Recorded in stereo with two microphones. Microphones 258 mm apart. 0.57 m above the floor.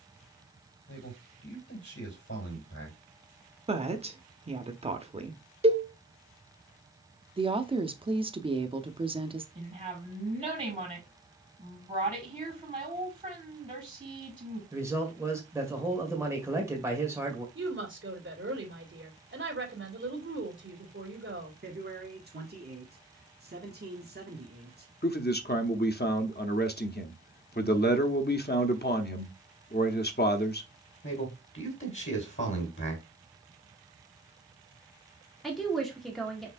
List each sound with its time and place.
0.9 s a man speaking: 55° left (ahead or behind), 3.5 m
3.7 s a woman speaking: 25° right (ahead or behind), 0.6 m
5.6 s a cowbell: 25° right (ahead or behind), 0.6 m
7.4 s a woman speaking: 20° right (ahead or behind), 0.6 m
9.6 s a woman speaking: 25° right (ahead or behind), 3 m
14.7 s a man speaking: 10° right (ahead or behind), 1.8 m
17.6 s a woman speaking: 50° right (ahead or behind), 1.9 m
21.6 s a man speaking: 40° right (ahead or behind), 1.5 m
25.0 s a man speaking: 40° left (ahead or behind), 0.7 m
31.0 s a man speaking: 50° left (ahead or behind), 1.5 m
35.4 s a woman speaking: centre (ahead or behind), 1.3 m